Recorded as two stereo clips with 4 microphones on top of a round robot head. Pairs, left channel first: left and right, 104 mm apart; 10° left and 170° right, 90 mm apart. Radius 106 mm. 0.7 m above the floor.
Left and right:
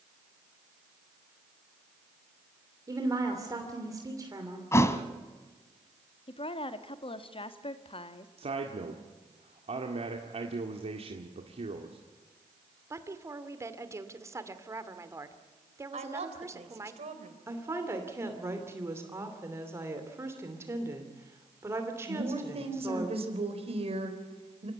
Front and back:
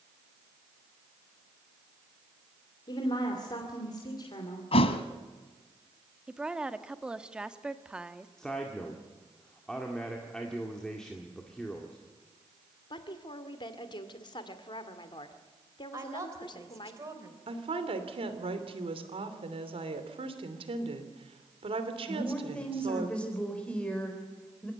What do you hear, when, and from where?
2.9 s a woman speaking: 35° right, 3 m
4.7 s a thud: 25° left, 1.3 m
6.3 s a woman speaking: 110° left, 1.5 m
8.4 s a man speaking: 75° right, 1.9 m
12.9 s a woman speaking: 30° right, 2 m
15.9 s a woman speaking: 105° right, 3 m
17.5 s a woman speaking: 155° right, 3 m
22.1 s a woman speaking: 70° right, 4 m